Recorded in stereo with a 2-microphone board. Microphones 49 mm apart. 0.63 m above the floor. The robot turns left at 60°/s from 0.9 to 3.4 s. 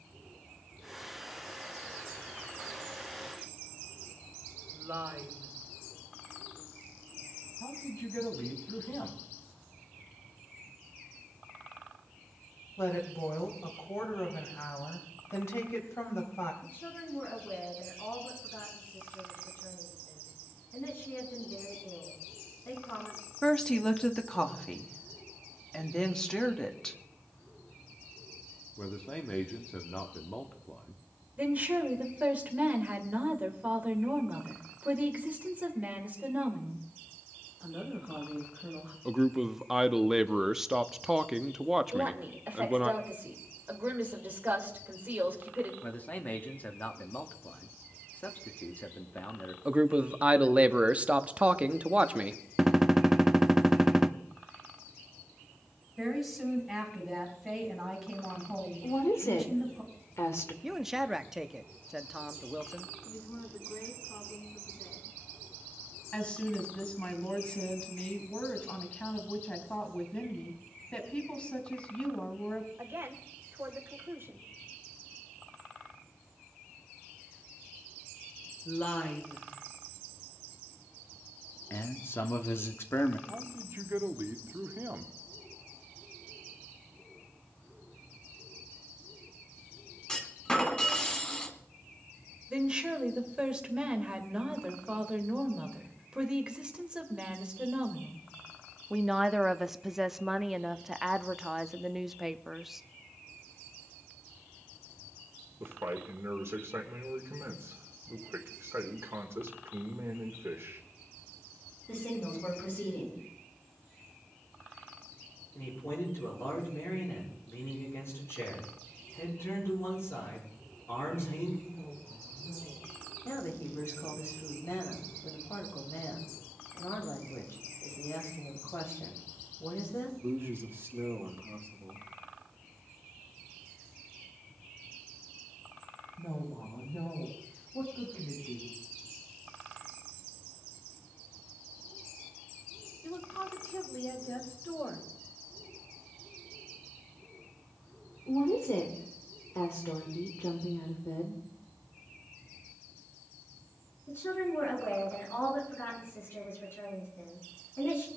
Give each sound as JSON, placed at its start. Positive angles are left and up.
{"t": 4.7, "sound": "a woman speaking", "side_deg": -60, "distance_m": 3.0}
{"t": 7.6, "sound": "a man speaking", "side_deg": 80, "distance_m": 4.0}
{"t": 12.8, "sound": "a woman speaking", "side_deg": 65, "distance_m": 3.5}
{"t": 16.6, "sound": "a woman speaking", "side_deg": 45, "distance_m": 5.5}
{"t": 23.4, "sound": "a woman speaking", "side_deg": 15, "distance_m": 1.2}
{"t": 28.8, "sound": "a man speaking", "side_deg": 20, "distance_m": 0.9}
{"t": 31.4, "sound": "a woman speaking", "side_deg": -35, "distance_m": 3.0}
{"t": 37.6, "sound": "a woman speaking", "side_deg": -10, "distance_m": 2.5}
{"t": 39.0, "sound": "a man speaking", "side_deg": -10, "distance_m": 0.5}
{"t": 41.9, "sound": "a woman speaking", "side_deg": -35, "distance_m": 2.5}
{"t": 45.8, "sound": "a man speaking", "side_deg": 35, "distance_m": 1.3}
{"t": 49.6, "sound": "a man speaking", "side_deg": -25, "distance_m": 0.7}
{"t": 52.6, "sound": "a gunshot", "side_deg": -10, "distance_m": 0.6}
{"t": 56.0, "sound": "a woman speaking", "side_deg": -5, "distance_m": 5.5}
{"t": 58.8, "sound": "a woman speaking", "side_deg": 70, "distance_m": 1.8}
{"t": 60.6, "sound": "a man speaking", "side_deg": -5, "distance_m": 0.7}
{"t": 63.0, "sound": "a woman speaking", "side_deg": 55, "distance_m": 6.5}
{"t": 66.1, "sound": "a woman speaking", "side_deg": 25, "distance_m": 4.0}
{"t": 72.8, "sound": "a woman speaking", "side_deg": -55, "distance_m": 3.0}
{"t": 78.7, "sound": "a woman speaking", "side_deg": 45, "distance_m": 3.0}
{"t": 81.7, "sound": "a man speaking", "side_deg": 55, "distance_m": 0.9}
{"t": 83.3, "sound": "a man speaking", "side_deg": -50, "distance_m": 1.1}
{"t": 90.1, "sound": "a clunk", "side_deg": 20, "distance_m": 2.5}
{"t": 92.5, "sound": "a woman speaking", "side_deg": -20, "distance_m": 2.0}
{"t": 98.9, "sound": "a woman speaking", "side_deg": -5, "distance_m": 0.6}
{"t": 105.6, "sound": "a man speaking", "side_deg": -65, "distance_m": 1.5}
{"t": 111.9, "sound": "a woman speaking", "side_deg": 35, "distance_m": 8.5}
{"t": 115.5, "sound": "a man speaking", "side_deg": 60, "distance_m": 9.5}
{"t": 121.7, "sound": "a woman speaking", "side_deg": 20, "distance_m": 9.5}
{"t": 123.2, "sound": "a woman speaking", "side_deg": 70, "distance_m": 4.0}
{"t": 130.2, "sound": "a man speaking", "side_deg": -55, "distance_m": 3.5}
{"t": 136.2, "sound": "a woman speaking", "side_deg": 65, "distance_m": 4.0}
{"t": 143.0, "sound": "a woman speaking", "side_deg": 60, "distance_m": 3.0}
{"t": 148.3, "sound": "a woman speaking", "side_deg": 65, "distance_m": 1.9}
{"t": 154.1, "sound": "a woman speaking", "side_deg": 55, "distance_m": 7.0}